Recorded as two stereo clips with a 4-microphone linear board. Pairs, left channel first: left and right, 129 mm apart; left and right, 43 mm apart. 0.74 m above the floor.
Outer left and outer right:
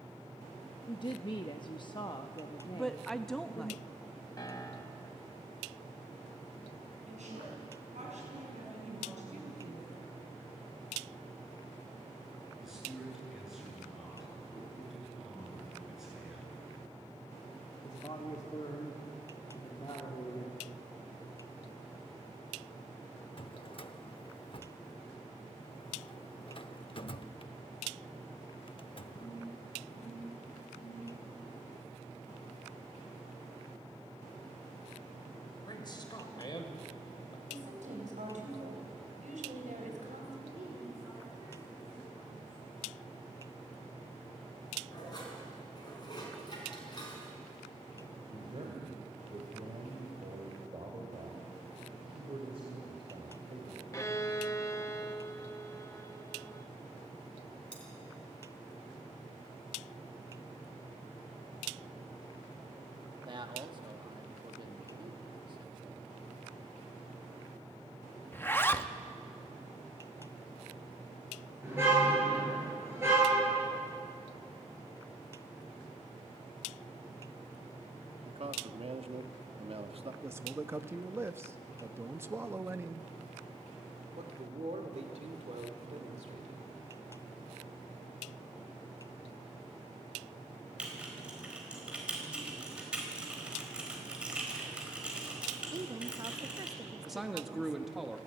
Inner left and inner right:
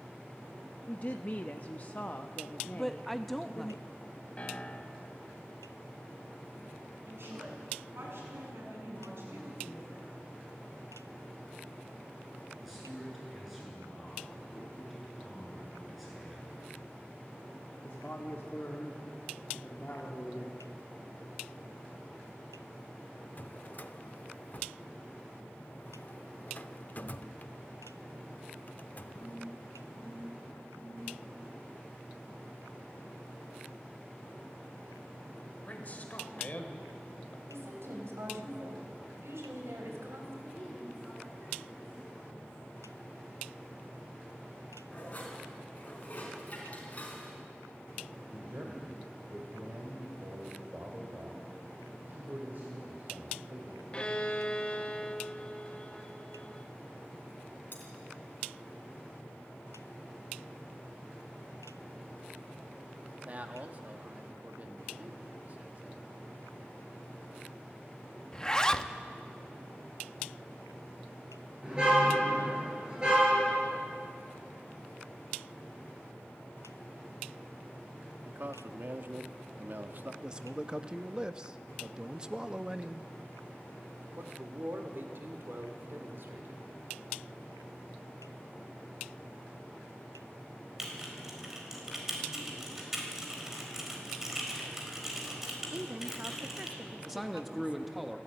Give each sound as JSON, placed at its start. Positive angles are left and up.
{"t": 0.9, "sound": "a woman speaking", "side_deg": 40, "distance_m": 0.7}
{"t": 2.7, "sound": "a woman speaking", "side_deg": 5, "distance_m": 0.5}
{"t": 4.4, "sound": "a piano", "side_deg": 30, "distance_m": 1.1}
{"t": 7.1, "sound": "a woman speaking", "side_deg": -65, "distance_m": 7.0}
{"t": 12.6, "sound": "a man speaking", "side_deg": -5, "distance_m": 8.5}
{"t": 17.8, "sound": "a man speaking", "side_deg": 35, "distance_m": 2.0}
{"t": 23.4, "sound": "a drawer", "side_deg": 45, "distance_m": 0.6}
{"t": 29.1, "sound": "a phone buzzing", "side_deg": 65, "distance_m": 2.5}
{"t": 35.7, "sound": "a man speaking", "side_deg": 35, "distance_m": 3.0}
{"t": 37.5, "sound": "a woman speaking", "side_deg": -75, "distance_m": 4.5}
{"t": 40.5, "sound": "a woman speaking", "side_deg": -40, "distance_m": 9.5}
{"t": 44.9, "sound": "dishes clattering", "side_deg": 35, "distance_m": 4.5}
{"t": 48.3, "sound": "a man speaking", "side_deg": -50, "distance_m": 2.5}
{"t": 53.9, "sound": "a violin", "side_deg": 25, "distance_m": 1.2}
{"t": 57.7, "sound": "cutlery clinking", "side_deg": 45, "distance_m": 4.0}
{"t": 63.2, "sound": "a man speaking", "side_deg": -35, "distance_m": 1.4}
{"t": 68.3, "sound": "a zipper", "side_deg": 15, "distance_m": 0.8}
{"t": 71.6, "sound": "a car horn", "side_deg": -20, "distance_m": 7.5}
{"t": 78.2, "sound": "a man speaking", "side_deg": -50, "distance_m": 1.0}
{"t": 80.2, "sound": "a man speaking", "side_deg": -20, "distance_m": 0.8}
{"t": 84.2, "sound": "a man speaking", "side_deg": -60, "distance_m": 2.5}
{"t": 90.8, "sound": "typing on a keyboard", "side_deg": -10, "distance_m": 4.0}
{"t": 95.7, "sound": "a woman speaking", "side_deg": -30, "distance_m": 0.5}
{"t": 97.0, "sound": "a man speaking", "side_deg": 0, "distance_m": 0.9}